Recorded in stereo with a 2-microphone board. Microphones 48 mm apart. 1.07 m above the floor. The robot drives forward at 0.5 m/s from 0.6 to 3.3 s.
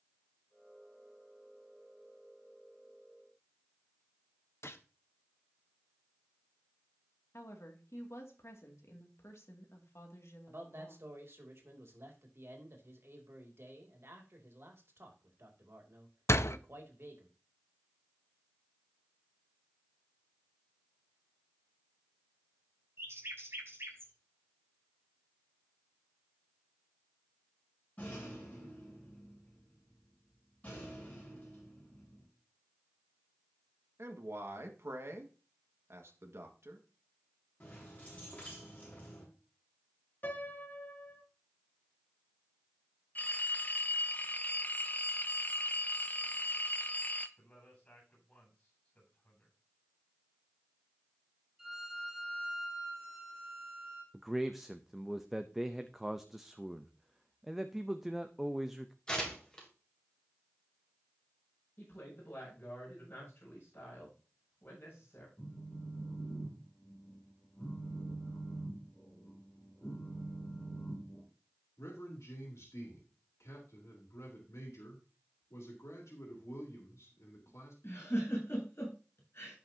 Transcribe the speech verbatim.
However, he was present in the person of Father About that Gillenormand. story, Sir Richmond was left at the end of his Avebury day, and after his last talk with Doctor Martineau, feeling quite vaguely. And why, pray? asked the doctor. "Let us act at once," said the hunter. A grave symptom was that they had caused a swoon, and that people do not always rec- He played the blackguard in masterly style, when necessary. Reverend James Dean, captain and brevet major, was a graduate of Williams in the class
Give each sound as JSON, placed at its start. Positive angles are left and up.
{"t": 4.6, "sound": "a gunshot", "side_deg": 60, "distance_m": 0.9}
{"t": 7.3, "sound": "a woman speaking", "side_deg": 70, "distance_m": 2.5}
{"t": 10.5, "sound": "a man speaking", "side_deg": -60, "distance_m": 2.5}
{"t": 16.3, "sound": "a door slam", "side_deg": 70, "distance_m": 0.5}
{"t": 23.0, "sound": "a bird", "side_deg": -60, "distance_m": 3.5}
{"t": 28.0, "sound": "a rattle", "side_deg": 40, "distance_m": 8.5}
{"t": 34.0, "sound": "a man speaking", "side_deg": -65, "distance_m": 1.7}
{"t": 37.6, "sound": "keys jangling", "side_deg": 35, "distance_m": 6.0}
{"t": 40.2, "sound": "a piano", "side_deg": 45, "distance_m": 2.0}
{"t": 43.1, "sound": "a phone ringing", "side_deg": 40, "distance_m": 0.7}
{"t": 47.4, "sound": "a man speaking", "side_deg": 25, "distance_m": 9.0}
{"t": 51.6, "sound": "a violin", "side_deg": -10, "distance_m": 3.5}
{"t": 54.1, "sound": "a man speaking", "side_deg": -5, "distance_m": 0.6}
{"t": 59.1, "sound": "tearing paper", "side_deg": 15, "distance_m": 2.5}
{"t": 61.8, "sound": "a woman speaking", "side_deg": 45, "distance_m": 8.0}
{"t": 65.4, "sound": "a phone buzzing", "side_deg": 20, "distance_m": 6.0}
{"t": 71.8, "sound": "a man speaking", "side_deg": 85, "distance_m": 3.0}
{"t": 77.8, "sound": "a giggle", "side_deg": 60, "distance_m": 8.5}